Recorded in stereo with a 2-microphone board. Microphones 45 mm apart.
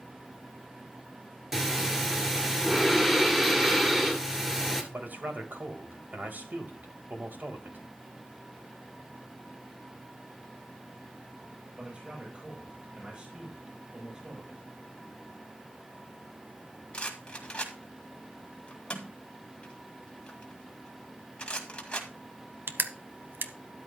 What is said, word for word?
But it's rather cold, and I've spilled it, almost all of it. But it's rather cold, and I've spilled it, almost all of it.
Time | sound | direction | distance
1.5 | breathing | 10° right (ahead or behind) | 2.0 m
4.9 | a man speaking | 45° right (ahead or behind) | 2 m
11.8 | a man speaking | 30° right (ahead or behind) | 8 m
16.9 | a rattle | 25° left (ahead or behind) | 1.9 m
22.7 | crushing | 50° right (ahead or behind) | 0.9 m